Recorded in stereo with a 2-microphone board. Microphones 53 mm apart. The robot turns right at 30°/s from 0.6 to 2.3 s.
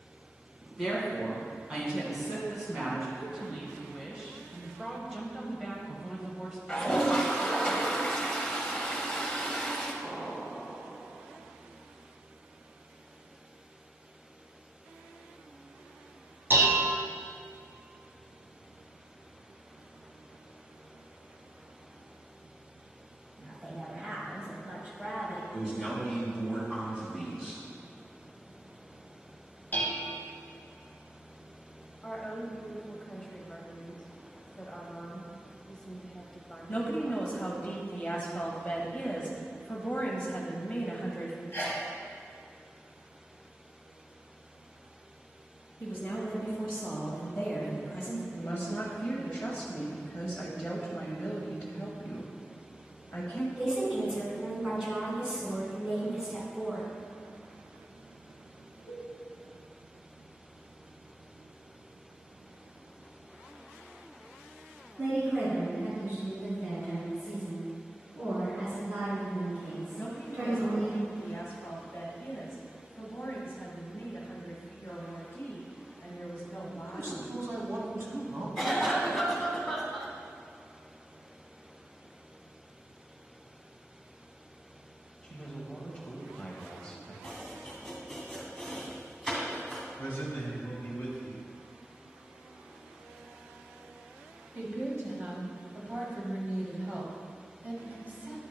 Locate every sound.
0.8 s a woman speaking: 175° left, 2.5 m; by 3.1 s 140° right, 2.5 m
3.2 s a woman speaking: 10° right (ahead or behind), 1.0 m
6.7 s a toilet flushing: 15° left (ahead or behind), 1.1 m
10.0 s an explosion: 55° right (ahead or behind), 2 m
16.5 s dishes clattering: 45° right (ahead or behind), 1.0 m
23.4 s a woman speaking: 20° right (ahead or behind), 1.8 m
25.5 s a man speaking: 15° right (ahead or behind), 2.5 m
29.7 s dishes clattering: 35° left (ahead or behind), 0.9 m
32.0 s a woman speaking: 15° left (ahead or behind), 1.0 m
36.7 s a woman speaking: 25° left (ahead or behind), 1.1 m
41.5 s a sneeze: 40° left (ahead or behind), 1.3 m
45.8 s a woman speaking: 25° left (ahead or behind), 1.1 m
48.3 s a woman speaking: 25° left (ahead or behind), 1.0 m
53.6 s a woman speaking: 20° right (ahead or behind), 2.5 m
58.9 s a cowbell: 40° right (ahead or behind), 2.5 m
65.0 s a woman speaking: 45° right (ahead or behind), 2.5 m
70.0 s a woman speaking: 40° left (ahead or behind), 1.6 m
76.8 s a man speaking: 50° right (ahead or behind), 1.5 m
78.6 s a cough: centre (ahead or behind), 2.0 m
85.2 s a man speaking: 20° left (ahead or behind), 1.1 m
87.2 s chopping: 15° left (ahead or behind), 2.5 m
90.0 s a man speaking: 35° left (ahead or behind), 1.3 m
94.5 s a woman speaking: 35° right (ahead or behind), 1.3 m